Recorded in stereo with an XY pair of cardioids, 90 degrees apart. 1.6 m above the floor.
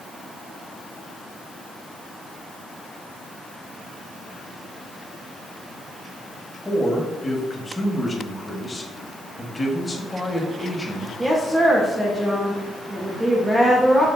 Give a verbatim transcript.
Or, if consumers increase, and given supply and aging. Yes, sir, said John. It would be rather awkward.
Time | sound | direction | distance
6.7 | a man speaking | 15° left | 2.0 m
11.2 | a woman speaking | 25° right | 1.7 m